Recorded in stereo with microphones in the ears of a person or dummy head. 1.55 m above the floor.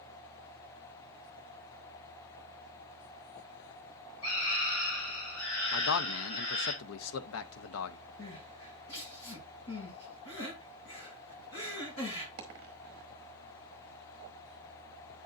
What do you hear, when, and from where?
4.2 s a scream: 80° left, 2.5 m; by 6.7 s 40° left (ahead or behind), 3.5 m
5.7 s a man speaking: 75° left (ahead or behind), 0.7 m
8.2 s crying: 80° left, 7.5 m
12.4 s a dropped coin: 30° right (ahead or behind), 1.1 m